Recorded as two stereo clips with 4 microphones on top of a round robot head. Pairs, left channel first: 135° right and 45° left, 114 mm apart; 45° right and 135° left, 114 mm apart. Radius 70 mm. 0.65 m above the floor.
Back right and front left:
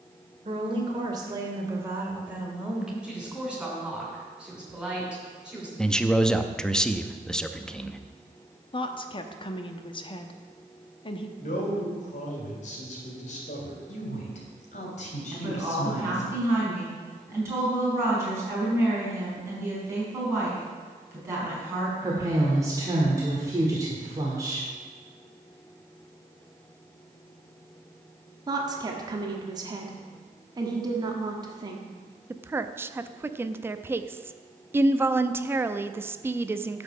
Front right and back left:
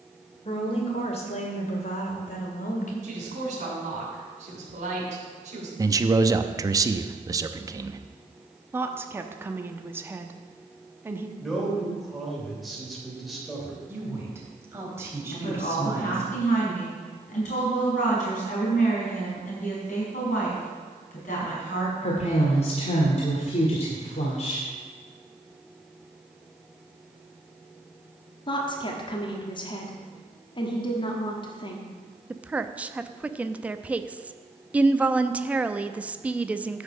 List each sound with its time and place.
0.5 s a woman speaking: straight ahead, 2 m; by 2.9 s 40° right, 2.5 m
3.0 s a woman speaking: 125° left, 3 m
5.8 s a man speaking: 145° left, 0.7 m
8.7 s a woman speaking: 160° right, 0.9 m
11.4 s a man speaking: 135° right, 3.5 m
13.9 s a woman speaking: 155° right, 3 m
15.3 s a woman speaking: 25° right, 5 m
22.0 s a woman speaking: 20° right, 1.6 m
28.5 s a woman speaking: 5° right, 1.3 m
32.3 s a woman speaking: 80° left, 0.5 m